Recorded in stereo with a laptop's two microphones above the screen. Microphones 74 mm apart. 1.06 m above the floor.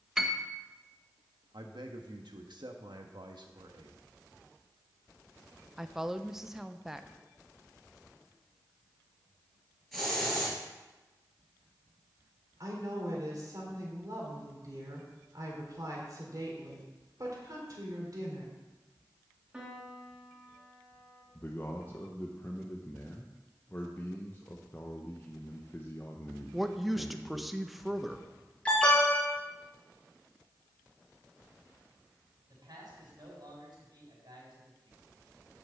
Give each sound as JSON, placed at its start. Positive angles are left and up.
{"t": 0.2, "sound": "a piano", "side_deg": -5, "distance_m": 1.2}
{"t": 1.5, "sound": "a man speaking", "side_deg": -80, "distance_m": 1.3}
{"t": 5.8, "sound": "a woman speaking", "side_deg": -5, "distance_m": 0.6}
{"t": 9.9, "sound": "a hiss", "side_deg": 0, "distance_m": 3.0}
{"t": 12.6, "sound": "a woman speaking", "side_deg": -50, "distance_m": 3.5}
{"t": 19.5, "sound": "a piano", "side_deg": -15, "distance_m": 1.9}
{"t": 21.4, "sound": "a man speaking", "side_deg": 25, "distance_m": 0.7}
{"t": 26.5, "sound": "a woman speaking", "side_deg": 0, "distance_m": 0.6}
{"t": 28.6, "sound": "an alarm", "side_deg": 15, "distance_m": 2.5}
{"t": 32.5, "sound": "a man speaking", "side_deg": -65, "distance_m": 5.0}